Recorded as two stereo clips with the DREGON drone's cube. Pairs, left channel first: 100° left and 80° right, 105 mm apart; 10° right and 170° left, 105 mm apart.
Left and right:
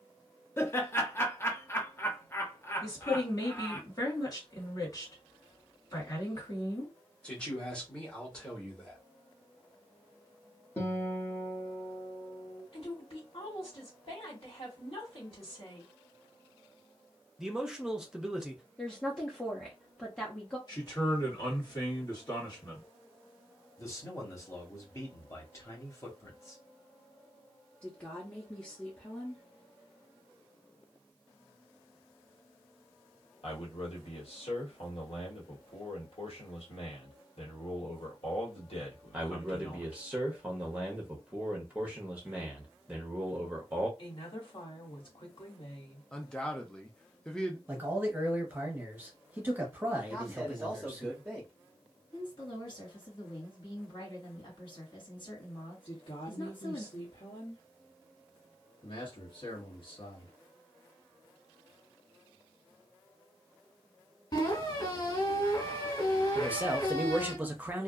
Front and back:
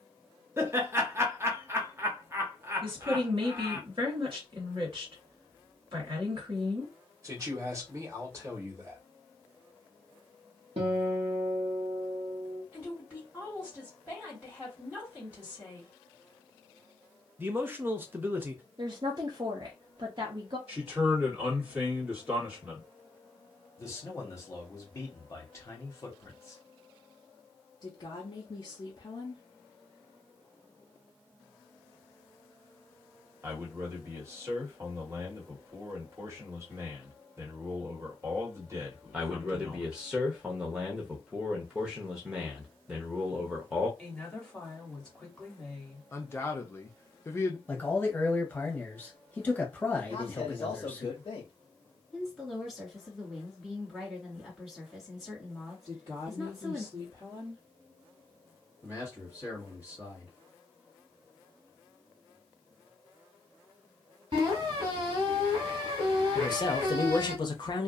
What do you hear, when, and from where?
0.6 s laughter: 135° left, 0.6 m
2.8 s a woman speaking: 150° left, 1.8 m
7.2 s a man speaking: 170° left, 1.2 m
10.8 s a guitar: 160° left, 1.0 m
12.7 s a woman speaking: 90° left, 1.5 m
17.4 s a man speaking: 155° right, 0.6 m
18.8 s a woman speaking: straight behind, 0.7 m
20.7 s a man speaking: 105° left, 1.5 m
23.8 s a man speaking: 45° left, 1.2 m
27.8 s a woman speaking: 25° left, 0.7 m
33.4 s a man speaking: 110° left, 1.3 m
39.1 s a man speaking: 120° right, 0.7 m
44.0 s a woman speaking: 70° left, 1.4 m
46.1 s a man speaking: 25° left, 0.6 m
47.7 s a man speaking: 55° right, 0.9 m
50.1 s a man speaking: 5° left, 0.8 m
52.1 s a woman speaking: 80° left, 1.9 m
55.9 s a woman speaking: 125° left, 1.2 m
58.8 s a man speaking: 105° left, 1.6 m
64.3 s a squeak: 145° left, 1.3 m
66.3 s a man speaking: 15° right, 0.6 m